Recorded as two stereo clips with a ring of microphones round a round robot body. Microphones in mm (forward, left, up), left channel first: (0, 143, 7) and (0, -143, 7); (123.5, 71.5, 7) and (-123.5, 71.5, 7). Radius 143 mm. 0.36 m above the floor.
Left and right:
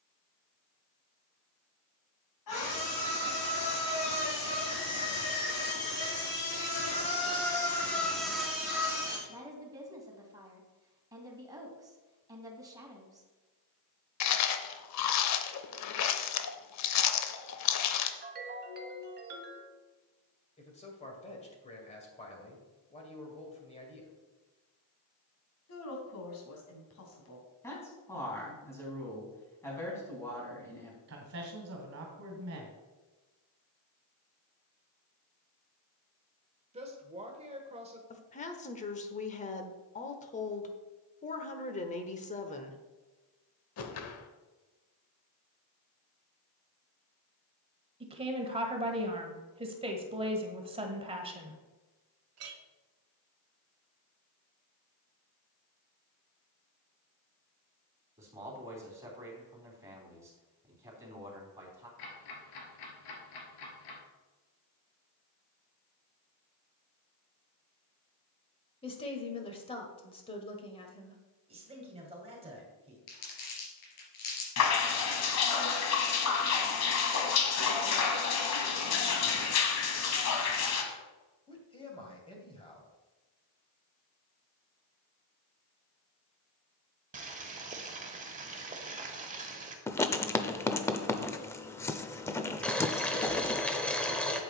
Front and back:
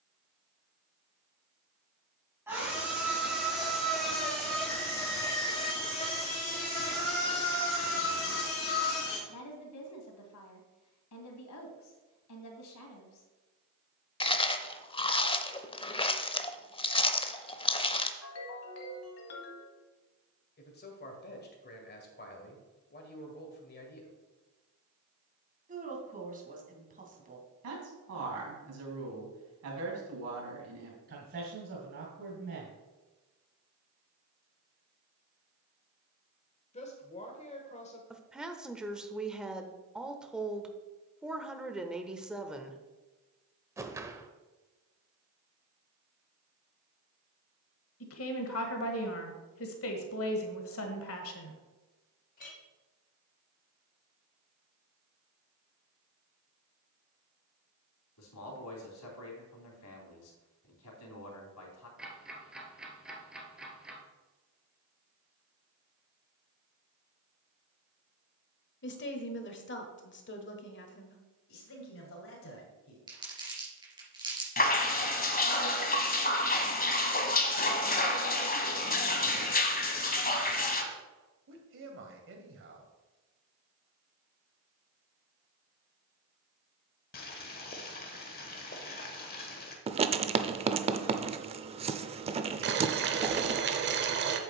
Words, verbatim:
That is the business of the fire, and of the oaks, and of the shadows. If it's so far-fetched, Graham asked quietly, why do you revolt from the idea? Food, of course, was impossible. Cats are, as a rule, averse to water in air. Confessions of an Awkward Man. Just walking across a Of passengers, we had all told four hundred eighty-seven. He came and caught her by the arm, his face blazing with sudden passion. Miss Daisy Miller stopped and stood looking at him. He's thinking of the letter. He What am I, anyhow?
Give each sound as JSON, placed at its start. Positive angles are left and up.
{"t": 2.5, "sound": "a scream", "azimuth_deg": 100, "distance_m": 3.0}
{"t": 9.3, "sound": "a woman speaking", "azimuth_deg": -15, "distance_m": 2.0}
{"t": 14.2, "sound": "chewing", "azimuth_deg": 70, "distance_m": 0.7}
{"t": 18.2, "sound": "a ringtone", "azimuth_deg": -35, "distance_m": 1.3}
{"t": 20.6, "sound": "a man speaking", "azimuth_deg": 30, "distance_m": 2.0}
{"t": 25.7, "sound": "a woman speaking", "azimuth_deg": 125, "distance_m": 2.5}
{"t": 27.6, "sound": "a man speaking", "azimuth_deg": 170, "distance_m": 3.5}
{"t": 31.1, "sound": "a man speaking", "azimuth_deg": -130, "distance_m": 2.0}
{"t": 36.7, "sound": "a woman speaking", "azimuth_deg": -40, "distance_m": 1.2}
{"t": 38.1, "sound": "a woman speaking", "azimuth_deg": 95, "distance_m": 0.9}
{"t": 43.8, "sound": "a whoosh", "azimuth_deg": 105, "distance_m": 0.9}
{"t": 48.0, "sound": "a woman speaking", "azimuth_deg": -20, "distance_m": 1.4}
{"t": 52.4, "sound": "a clink", "azimuth_deg": -60, "distance_m": 1.3}
{"t": 58.2, "sound": "a man speaking", "azimuth_deg": -10, "distance_m": 3.0}
{"t": 62.0, "sound": "ticking", "azimuth_deg": 95, "distance_m": 2.5}
{"t": 68.8, "sound": "a woman speaking", "azimuth_deg": 25, "distance_m": 1.4}
{"t": 71.5, "sound": "a man speaking", "azimuth_deg": -25, "distance_m": 2.5}
{"t": 73.1, "sound": "crumpling", "azimuth_deg": 105, "distance_m": 4.0}
{"t": 74.6, "sound": "dripping", "azimuth_deg": 55, "distance_m": 1.3}
{"t": 81.5, "sound": "a man speaking", "azimuth_deg": 160, "distance_m": 2.0}
{"t": 87.1, "sound": "boiling", "azimuth_deg": -35, "distance_m": 1.2}
{"t": 89.9, "sound": "writing", "azimuth_deg": 160, "distance_m": 0.5}
{"t": 92.6, "sound": "boiling", "azimuth_deg": 175, "distance_m": 0.9}